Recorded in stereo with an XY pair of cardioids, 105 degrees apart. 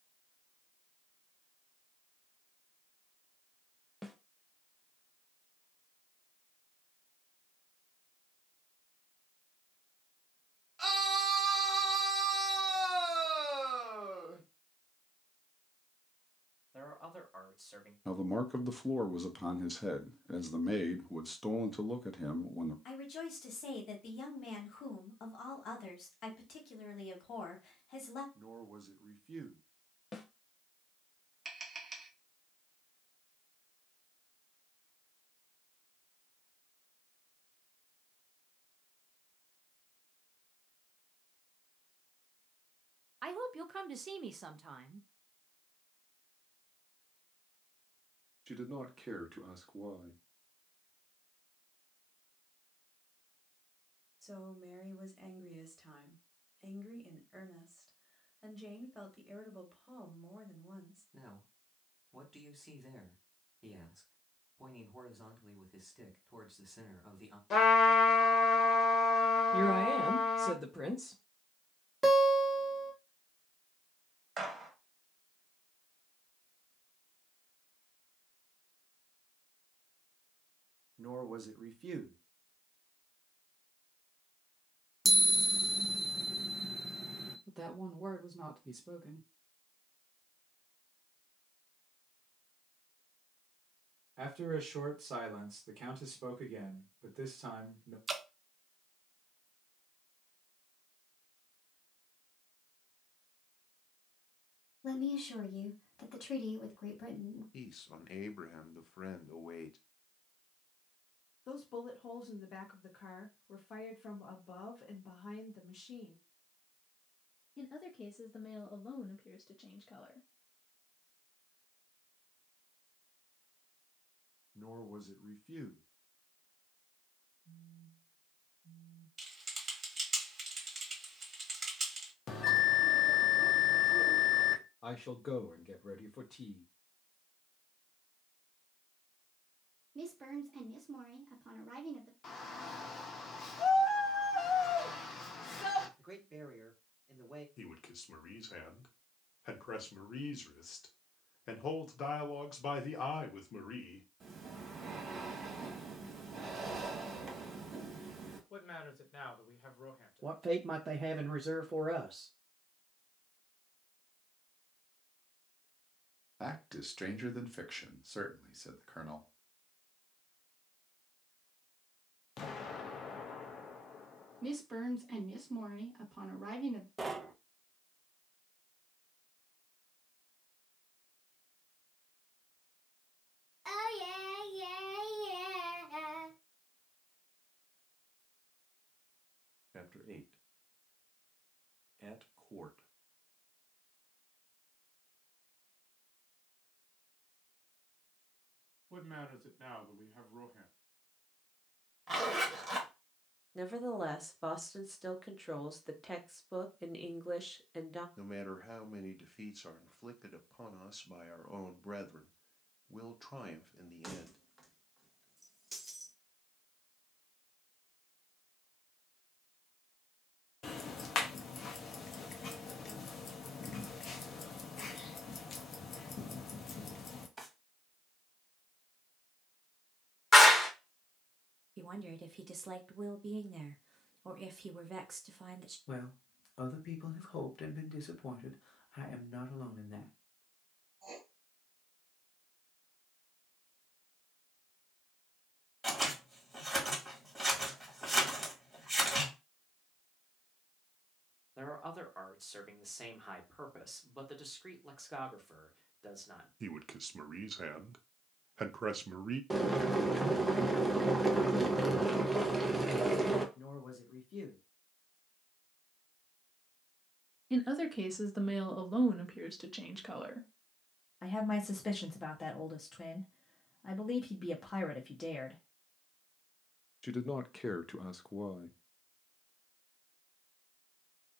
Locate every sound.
4.0 s a snare drum: straight ahead, 0.5 m
10.8 s a scream: 20° right, 1.3 m
16.7 s a man speaking: 5° left, 1.2 m
18.1 s a man speaking: straight ahead, 0.7 m
22.9 s a woman speaking: 70° left, 1.3 m
28.4 s a man speaking: 40° right, 0.8 m
30.1 s a snare drum: 40° left, 0.8 m
31.4 s tapping: 35° right, 0.9 m
43.2 s a woman speaking: 40° right, 0.6 m
48.5 s a man speaking: 20° right, 0.9 m
54.2 s a woman speaking: 5° right, 1.3 m
61.1 s a man speaking: straight ahead, 1.4 m
67.5 s a trumpet: 50° left, 1.0 m
69.5 s a woman speaking: 15° left, 0.6 m
72.0 s a guitar: 15° right, 1.0 m
74.4 s a gunshot: 40° right, 1.2 m
81.0 s a man speaking: 50° right, 0.7 m
85.0 s a chime: 5° right, 0.5 m
87.5 s a woman speaking: 10° right, 0.6 m
94.2 s a man speaking: 60° right, 1.0 m
98.1 s dripping: 35° right, 0.5 m
104.8 s a woman speaking: 65° left, 1.3 m
107.5 s a man speaking: 65° left, 0.5 m
111.5 s a woman speaking: 65° left, 0.7 m
117.6 s a woman speaking: 35° left, 0.6 m
124.5 s a man speaking: 10° left, 0.6 m
127.5 s a phone buzzing: 20° right, 1.4 m
129.2 s typing on a keyboard: 35° right, 1.2 m
132.3 s a bell: 65° left, 0.8 m
134.8 s a man speaking: 45° left, 0.6 m
139.9 s a woman speaking: 30° right, 0.8 m
142.2 s a shout: 60° left, 0.9 m
146.0 s a man speaking: 20° right, 1.1 m
147.6 s a man speaking: 60° left, 0.9 m
154.2 s breathing: 45° right, 1.2 m
158.5 s a man speaking: 55° left, 1.0 m
160.2 s a man speaking: 35° right, 0.6 m
166.4 s a man speaking: 5° right, 0.9 m
172.4 s an explosion: 70° left, 0.6 m
174.4 s a woman speaking: 35° right, 1.1 m
177.0 s knocking: 20° right, 0.5 m
183.7 s singing: straight ahead, 1.1 m
189.7 s a man speaking: 30° right, 0.7 m
198.9 s a man speaking: 30° right, 1.3 m
202.1 s a zipper: 30° right, 1.2 m
203.6 s a woman speaking: 5° left, 0.9 m
208.2 s a man speaking: 5° left, 0.7 m
214.0 s keys jangling: 15° right, 0.7 m
220.6 s ticking: 55° left, 0.7 m
227.4 s a drawer: 10° right, 1.5 m
230.3 s a clap: 20° left, 1.0 m
231.8 s a woman speaking: 40° right, 0.7 m
235.9 s a man speaking: 70° left, 1.0 m
241.0 s writing: 65° right, 1.2 m
245.8 s scissors: 5° right, 1.5 m
251.6 s a man speaking: 10° right, 1.1 m
256.6 s a man speaking: 40° right, 0.5 m
259.5 s boiling: 10° right, 0.7 m
263.6 s a man speaking: 65° left, 0.7 m
267.5 s a woman speaking: 5° right, 0.8 m
271.2 s a woman speaking: 30° left, 0.7 m
277.0 s a man speaking: 20° left, 0.5 m